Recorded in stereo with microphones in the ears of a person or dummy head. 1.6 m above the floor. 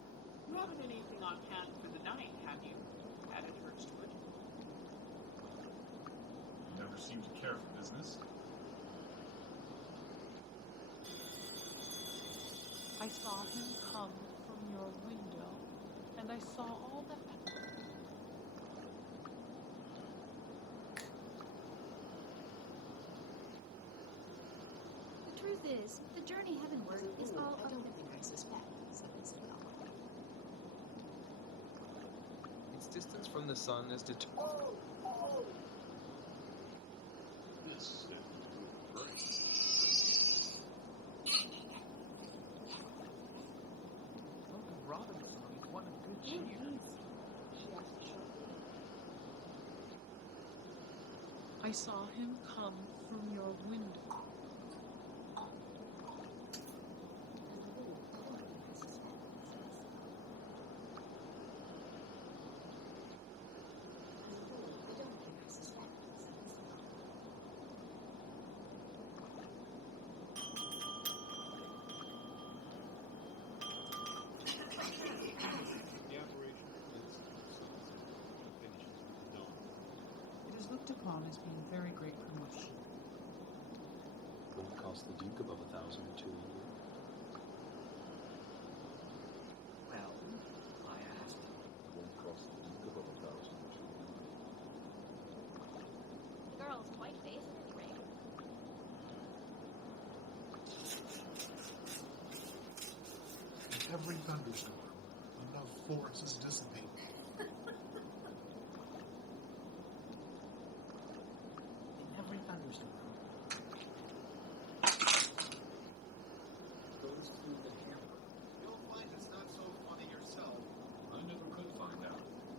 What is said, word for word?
You haven't anything on hand for the night, have you? Added Hertzwood. You never seem to care for business. I saw him come from your window, and I saw all that. The truth is, the journey heavenward is all I don't think I suspect, said Isabel. Its distance from the sun is determined. Oh, oh. This is great. Robinson is one of good cheer. She asked shortly. I saw him come from your window. Upon as being very great promotion. Won't cost the Duke above a thousand or two a year. Well, I asked. Won't cost the Duke above a thousand or two a year. The girl's white face and his ring. In every thunderstorm, enough forces dissipate. Every thunderstorm goes through the hammer. You'll find it's not so funny yourself. I never could find out.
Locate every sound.
0.5 s a woman speaking: 40° left (ahead or behind), 1.3 m
6.7 s a man speaking: 60° right (ahead or behind), 7.5 m
11.0 s a bell: 80° right, 6 m
13.0 s a woman speaking: centre (ahead or behind), 0.8 m
17.5 s a clink: 70° right (ahead or behind), 2.5 m
21.0 s a finger snap: centre (ahead or behind), 0.6 m
25.3 s a woman speaking: 80° right, 0.8 m
26.9 s a woman speaking: 50° left (ahead or behind), 1.2 m
32.7 s a man speaking: 70° left (ahead or behind), 0.7 m
34.4 s a bird: 35° right (ahead or behind), 1.9 m
37.6 s a man speaking: 20° right (ahead or behind), 1.2 m
39.0 s a baby crying: 40° right (ahead or behind), 3.5 m
44.5 s a man speaking: 5° left (ahead or behind), 0.8 m
46.2 s a woman speaking: 10° right (ahead or behind), 1.5 m
51.6 s a woman speaking: 55° right (ahead or behind), 0.8 m
54.1 s a running tap: 60° right (ahead or behind), 7.5 m
57.5 s a woman speaking: 60° right (ahead or behind), 2 m
64.2 s a woman speaking: 50° right (ahead or behind), 4 m
70.3 s a doorbell: 75° right (ahead or behind), 3 m
74.3 s throat clearing: 60° right (ahead or behind), 2.5 m
76.1 s a man speaking: 45° left (ahead or behind), 0.6 m
80.5 s a woman speaking: 85° left, 0.9 m
84.5 s a man speaking: centre (ahead or behind), 0.9 m
89.8 s a man speaking: 70° right (ahead or behind), 7 m
91.8 s a man speaking: 10° left (ahead or behind), 0.7 m
96.5 s a woman speaking: 5° right (ahead or behind), 1.3 m
100.7 s scissors: 75° right (ahead or behind), 2.5 m
103.7 s a man speaking: 55° right (ahead or behind), 2 m
107.0 s a giggle: 30° right (ahead or behind), 3 m
112.0 s a man speaking: 30° left (ahead or behind), 1.0 m
113.5 s crushing: 55° right (ahead or behind), 1.6 m
116.9 s a man speaking: 45° right (ahead or behind), 3.5 m
118.6 s a man speaking: 80° right, 3 m
121.1 s a man speaking: 55° right (ahead or behind), 5.5 m